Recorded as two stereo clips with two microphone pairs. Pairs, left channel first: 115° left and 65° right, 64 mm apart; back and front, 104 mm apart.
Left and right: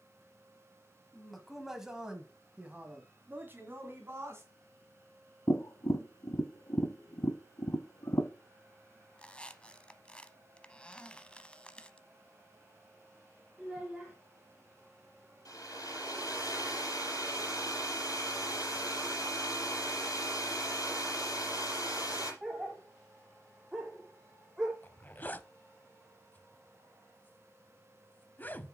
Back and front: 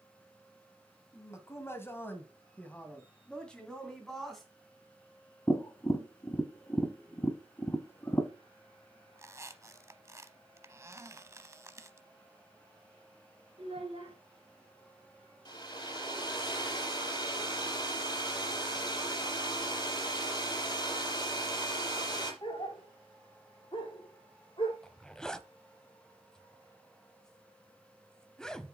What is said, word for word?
Macumazahn, he hollered. Don't you know me, boss?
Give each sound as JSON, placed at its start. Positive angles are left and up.
{"t": 1.1, "sound": "a man speaking", "azimuth_deg": -160, "distance_m": 1.7}
{"t": 5.5, "sound": "tapping", "azimuth_deg": 120, "distance_m": 0.7}
{"t": 9.2, "sound": "a squeak", "azimuth_deg": 50, "distance_m": 0.6}
{"t": 13.6, "sound": "a child speaking", "azimuth_deg": 20, "distance_m": 1.6}
{"t": 15.4, "sound": "a hair dryer", "azimuth_deg": 135, "distance_m": 5.0}
{"t": 22.4, "sound": "a dog barking", "azimuth_deg": -145, "distance_m": 2.0}
{"t": 24.8, "sound": "a zipper", "azimuth_deg": 100, "distance_m": 0.5}